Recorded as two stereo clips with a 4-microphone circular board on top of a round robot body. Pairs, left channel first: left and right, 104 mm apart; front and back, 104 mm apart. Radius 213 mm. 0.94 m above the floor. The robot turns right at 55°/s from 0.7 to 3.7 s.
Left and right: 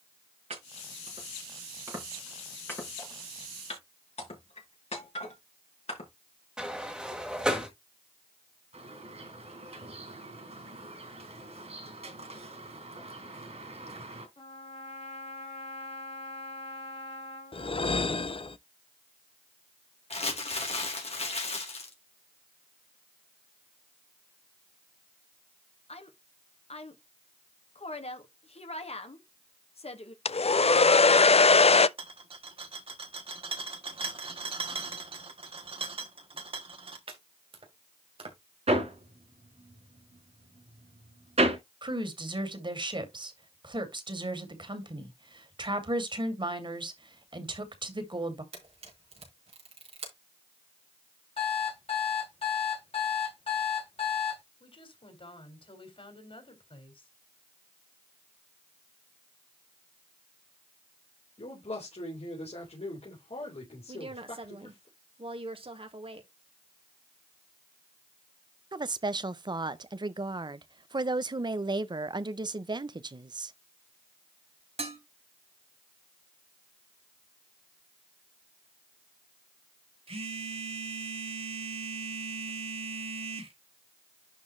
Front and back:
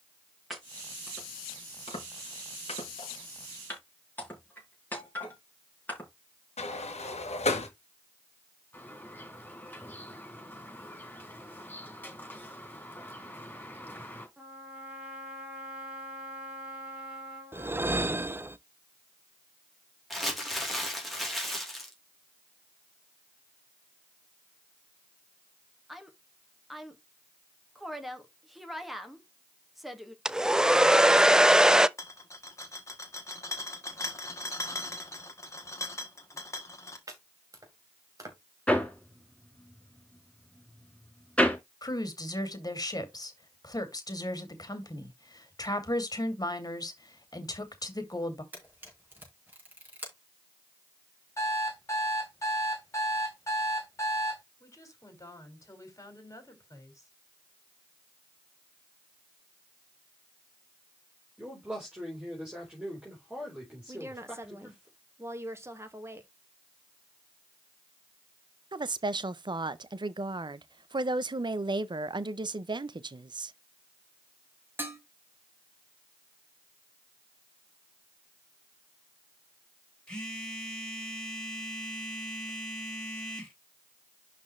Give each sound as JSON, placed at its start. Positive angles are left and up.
{"t": 0.5, "sound": "chopping", "azimuth_deg": -90, "distance_m": 5.0}
{"t": 6.6, "sound": "a sliding door", "azimuth_deg": -5, "distance_m": 1.6}
{"t": 8.7, "sound": "a bird", "azimuth_deg": -75, "distance_m": 4.0}
{"t": 14.4, "sound": "a trumpet", "azimuth_deg": 100, "distance_m": 4.5}
{"t": 17.5, "sound": "a whoosh", "azimuth_deg": 115, "distance_m": 0.7}
{"t": 20.1, "sound": "crumpling", "azimuth_deg": 90, "distance_m": 4.0}
{"t": 25.9, "sound": "a woman speaking", "azimuth_deg": 90, "distance_m": 2.0}
{"t": 30.2, "sound": "a hair dryer", "azimuth_deg": 95, "distance_m": 0.6}
{"t": 32.0, "sound": "a rattle", "azimuth_deg": -60, "distance_m": 1.6}
{"t": 37.1, "sound": "chopping", "azimuth_deg": -120, "distance_m": 2.5}
{"t": 38.7, "sound": "hammering", "azimuth_deg": -80, "distance_m": 5.0}
{"t": 41.8, "sound": "a woman speaking", "azimuth_deg": -50, "distance_m": 2.5}
{"t": 48.5, "sound": "a camera shutter", "azimuth_deg": -105, "distance_m": 4.5}
{"t": 51.4, "sound": "an alarm clock", "azimuth_deg": 65, "distance_m": 2.5}
{"t": 54.6, "sound": "a woman speaking", "azimuth_deg": 60, "distance_m": 5.5}
{"t": 61.4, "sound": "a man speaking", "azimuth_deg": 100, "distance_m": 4.0}
{"t": 63.9, "sound": "a woman speaking", "azimuth_deg": -115, "distance_m": 1.9}
{"t": 68.7, "sound": "a woman speaking", "azimuth_deg": -135, "distance_m": 0.7}
{"t": 74.8, "sound": "dishes clattering", "azimuth_deg": -110, "distance_m": 2.5}
{"t": 80.1, "sound": "a phone buzzing", "azimuth_deg": -80, "distance_m": 3.5}